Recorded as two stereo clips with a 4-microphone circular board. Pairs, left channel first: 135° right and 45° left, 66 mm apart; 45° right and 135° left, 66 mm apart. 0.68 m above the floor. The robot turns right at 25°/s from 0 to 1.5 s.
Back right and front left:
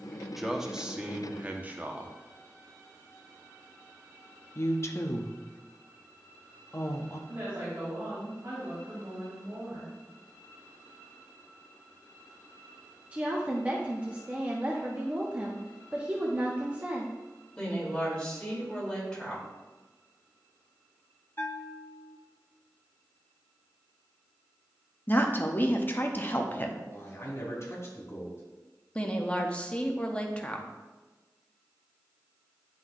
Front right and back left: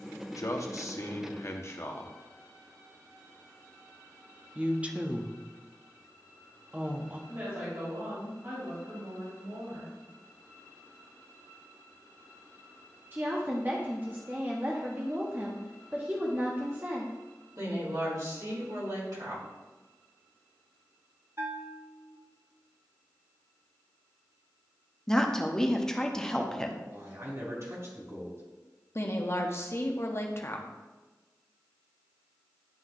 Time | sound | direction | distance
0.4 | a man speaking | 40° right | 0.8 m
4.5 | a woman speaking | 165° right | 0.6 m
7.3 | a woman speaking | 90° left | 2.5 m
13.1 | a woman speaking | 100° left | 0.7 m
17.6 | a woman speaking | 145° left | 3 m
21.4 | a bell | 175° left | 0.6 m
25.1 | a woman speaking | 120° right | 0.6 m
26.8 | a man speaking | straight behind | 2.5 m
28.9 | a woman speaking | 70° right | 0.7 m